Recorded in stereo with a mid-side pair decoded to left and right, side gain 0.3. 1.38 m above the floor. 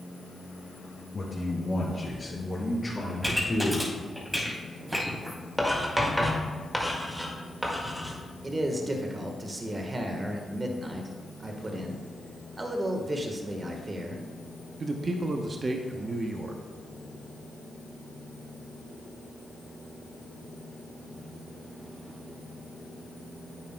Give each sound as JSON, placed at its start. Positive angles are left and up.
{"t": 1.1, "sound": "a man speaking", "azimuth_deg": 50, "distance_m": 2.5}
{"t": 3.2, "sound": "a pop", "azimuth_deg": -15, "distance_m": 3.0}
{"t": 5.6, "sound": "writing", "azimuth_deg": -15, "distance_m": 1.9}
{"t": 8.4, "sound": "a man speaking", "azimuth_deg": -40, "distance_m": 1.3}
{"t": 14.8, "sound": "a man speaking", "azimuth_deg": -50, "distance_m": 0.8}